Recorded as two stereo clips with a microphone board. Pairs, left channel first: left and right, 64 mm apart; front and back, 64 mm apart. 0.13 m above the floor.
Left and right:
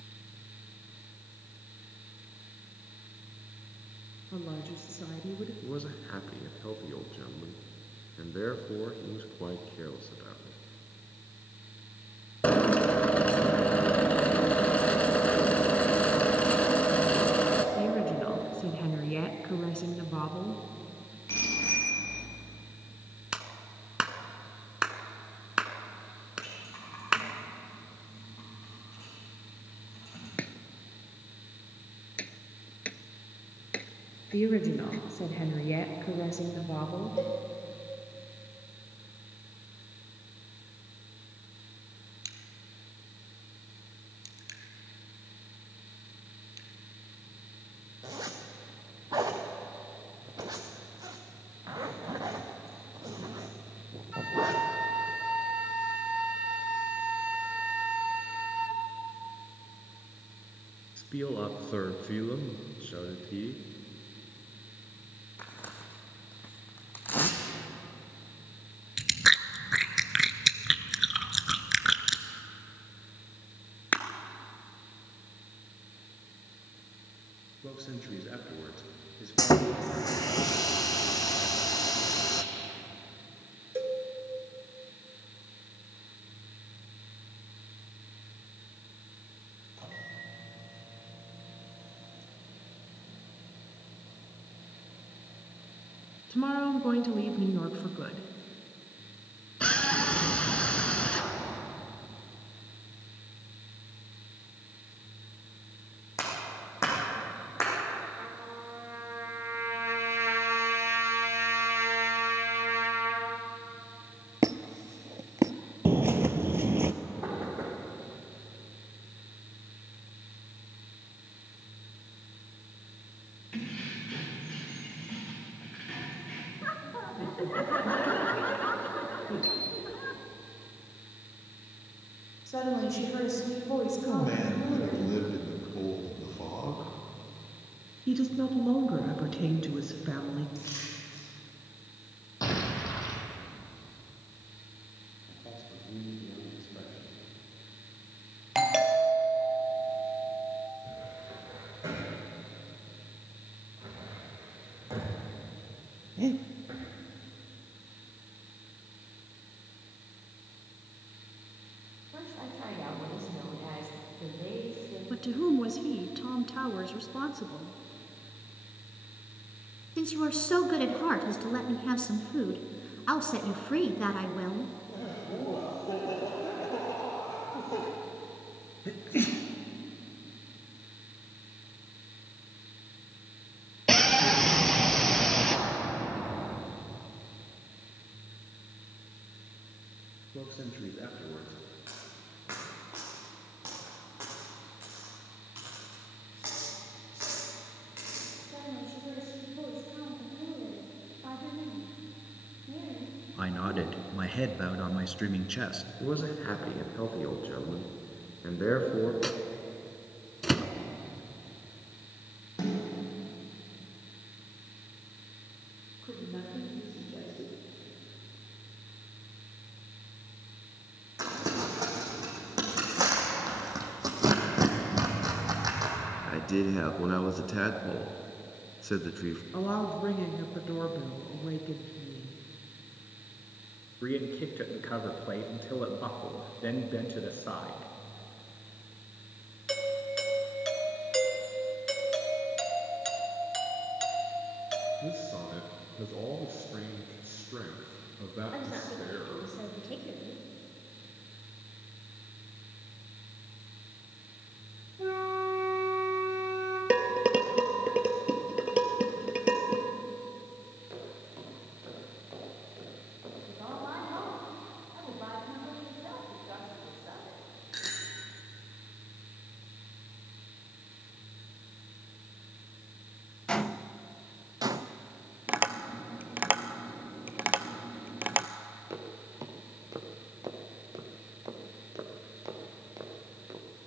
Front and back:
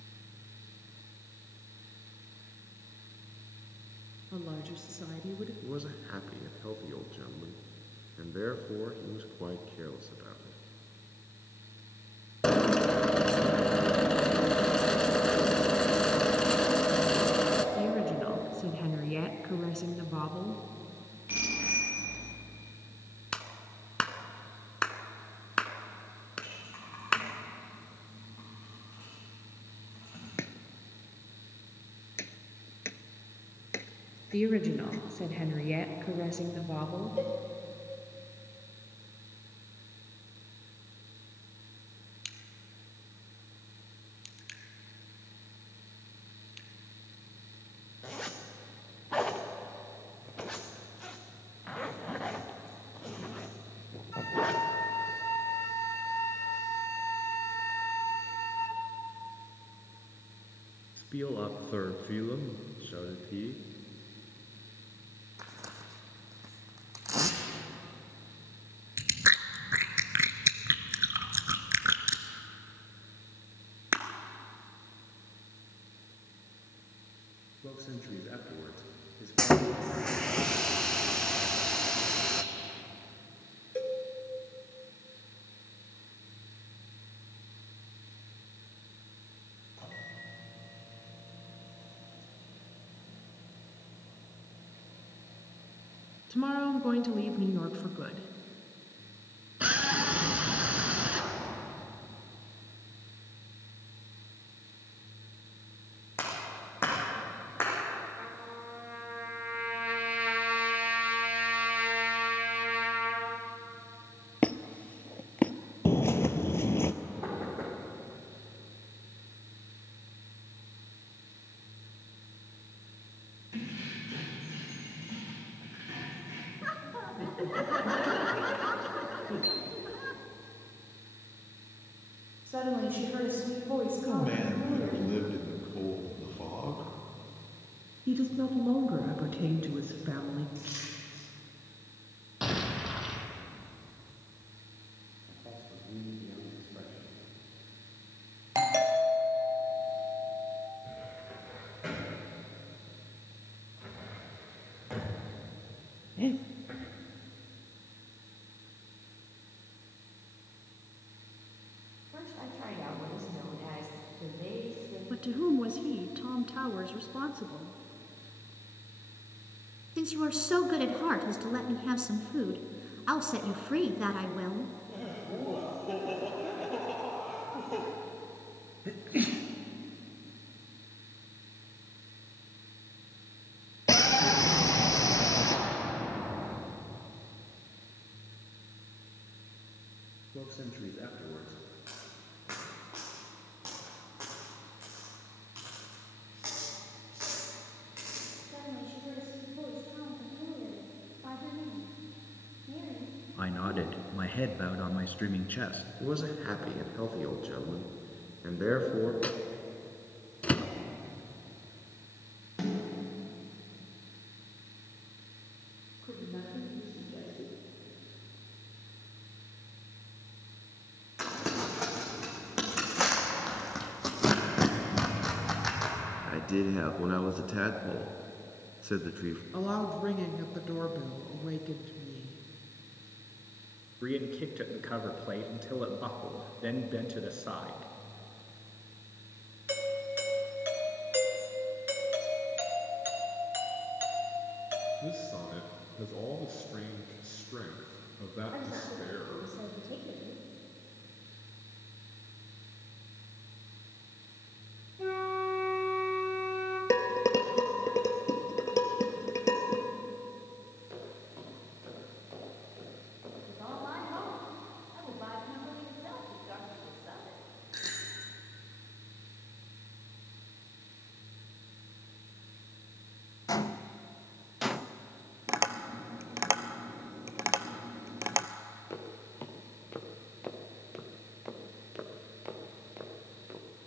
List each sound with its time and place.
4.3 s a woman speaking: 105° left, 1.3 m
5.6 s a man speaking: 135° left, 1.1 m
12.4 s a drill: 65° left, 1.3 m
17.8 s a woman speaking: 65° left, 1.4 m
21.3 s a bicycle bell: 125° left, 9 m
23.3 s a clap: 40° right, 1.2 m
26.4 s a rattle: 55° left, 9 m
30.4 s chopping: 30° left, 0.5 m
34.3 s a woman speaking: 80° left, 2.0 m
37.2 s a cowbell: 125° left, 3 m
42.2 s a crack: 90° right, 1.3 m
48.0 s a zipper: 80° right, 2 m
54.1 s a flute: 20° right, 1.4 m
61.0 s a man speaking: 35° left, 1.3 m
65.4 s tearing paper: 150° left, 2 m
69.0 s chewing: 175° right, 0.9 m
73.9 s crushing: 150° left, 1.0 m
77.6 s a man speaking: 15° right, 2.5 m
79.4 s sawing: 80° left, 1.3 m
83.8 s a cowbell: 60° right, 1.8 m
89.8 s a microwave: 45° right, 3 m
96.3 s a woman speaking: 60° left, 1.2 m
99.6 s a scream: 140° left, 1.8 m
106.2 s a clap: 50° left, 7 m
108.2 s a trumpet: 120° right, 1.8 m
114.4 s a squeak: 65° right, 0.5 m
115.8 s a bird: 40° right, 0.8 m
117.2 s knocking: 135° right, 5 m
123.5 s keys jangling: 165° left, 5.5 m
126.6 s laughter: 85° left, 1.3 m
129.4 s a piano: 130° left, 2.5 m
132.5 s a woman speaking: 125° left, 5 m
134.1 s a man speaking: 60° left, 3.5 m
138.1 s a woman speaking: 165° right, 1.7 m
140.6 s a splash: 130° left, 8 m
142.4 s an explosion: 95° left, 3.5 m
145.3 s a man speaking: 120° left, 5.5 m
148.6 s a doorbell: 170° right, 3 m
150.8 s a cupboard door: 100° right, 6 m
156.2 s breathing: 60° right, 1.3 m
162.1 s a woman speaking: 140° right, 6 m
165.1 s a woman speaking: straight behind, 1.0 m
170.0 s a woman speaking: 130° left, 1.2 m
174.9 s laughter: 90° left, 3 m
178.8 s a sneeze: 130° left, 2 m
183.9 s a scream: 10° left, 2.5 m
190.3 s a man speaking: 40° left, 2 m
191.9 s a dropped coin: 140° right, 9 m
198.5 s a woman speaking: 130° right, 3.5 m
203.3 s a man speaking: 15° right, 1.2 m
206.0 s a man speaking: 115° left, 1.9 m
209.2 s a microwave: 5° left, 1.0 m
212.6 s a snare drum: 90° left, 9 m
216.0 s a woman speaking: 25° left, 6 m
221.2 s crumpling: 95° right, 4 m
223.5 s tearing paper: 85° right, 3 m
226.3 s a man speaking: 175° left, 1.0 m
229.5 s a woman speaking: 80° left, 1.5 m
234.0 s a man speaking: 115° left, 1.6 m
239.7 s a doorbell: 170° left, 2.5 m
245.0 s a man speaking: 60° right, 1.8 m
248.5 s a woman speaking: 175° left, 3 m
255.0 s a flute: 105° right, 3 m
256.9 s dishes clattering: 25° right, 1.9 m
260.9 s footsteps: 135° right, 8 m; by 264.3 s 150° right, 9 m
263.5 s a woman speaking: 125° right, 8 m
267.7 s a bicycle bell: 175° right, 3.5 m
273.5 s footsteps: 15° left, 1.1 m; by 274.9 s 105° right, 1.3 m
275.5 s tapping: 145° right, 0.6 m
278.9 s footsteps: 45° right, 2.5 m; by 283.6 s 130° right, 3.5 m